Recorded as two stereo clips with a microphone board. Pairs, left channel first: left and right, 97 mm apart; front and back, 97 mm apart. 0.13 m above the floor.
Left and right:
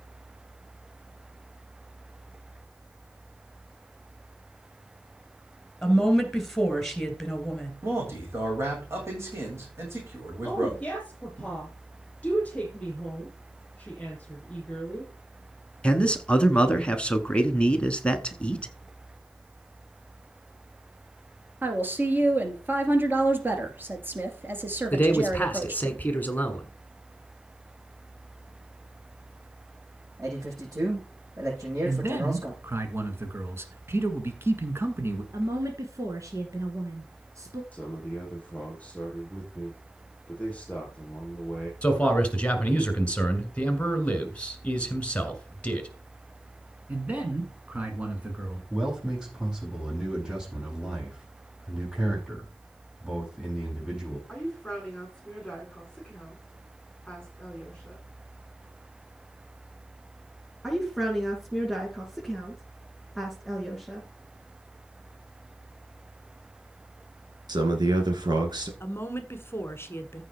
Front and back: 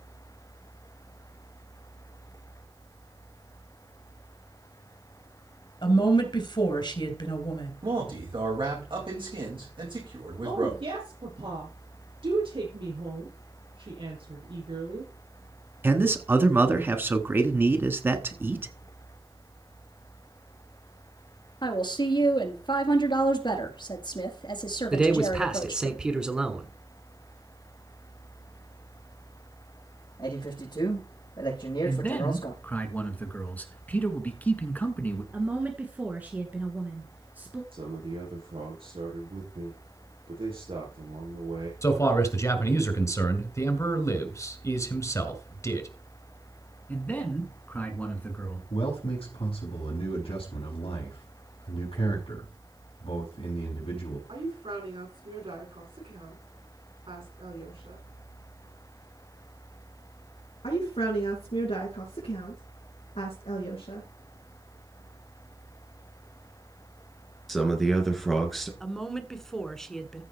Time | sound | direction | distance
5.8 | a woman speaking | 5° left | 2.5 m
7.8 | a man speaking | 155° right | 6 m
10.4 | a woman speaking | 165° left | 6 m
15.8 | a man speaking | 155° left | 1.1 m
21.6 | a woman speaking | 25° right | 2 m
24.9 | a man speaking | 120° left | 1.4 m
30.2 | a man speaking | 45° right | 5 m
31.9 | a man speaking | 55° right | 1.5 m
35.3 | a woman speaking | 120° right | 1.3 m
37.7 | a man speaking | 165° left | 7.5 m
41.8 | a man speaking | 20° left | 1.9 m
46.9 | a man speaking | 45° right | 1.7 m
48.7 | a man speaking | 5° right | 5 m
54.3 | a woman speaking | 170° left | 9 m
60.6 | a woman speaking | straight ahead | 4.5 m
67.5 | a man speaking | 90° right | 2.5 m
68.8 | a woman speaking | 80° left | 1.2 m